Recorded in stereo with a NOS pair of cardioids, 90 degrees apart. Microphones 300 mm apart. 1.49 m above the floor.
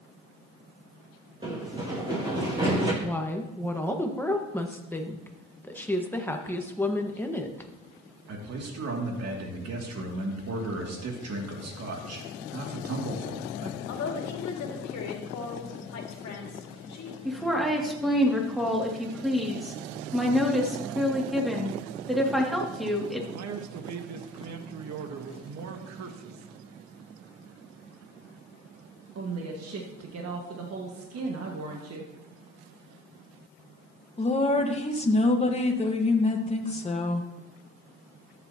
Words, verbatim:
Why, what all the world must think, that she is the happiest woman in it. I placed her on the bed in the guest room and poured her a stiff drink of scotch, half a tumbler. Although the England of the period quarrels with Pike's friends, she... Before I explain, recall, if you please, my notice clearly given, that if I helped you, it... Requires to waive his peremptory order with more curses. Only a shift to get off with a whole skin, I warrant you. Lord, he's nobody, though you men think so.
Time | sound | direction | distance
1.4 | running footsteps | 15° right | 5.5 m
3.0 | a woman speaking | 5° left | 1.5 m
8.3 | a man speaking | 60° right | 2.5 m
13.9 | a woman speaking | 65° left | 2.5 m
17.2 | a woman speaking | straight ahead | 2.5 m
23.3 | a man speaking | 65° right | 1.5 m
29.1 | a woman speaking | 55° right | 1.7 m
34.2 | a woman speaking | 20° left | 1.4 m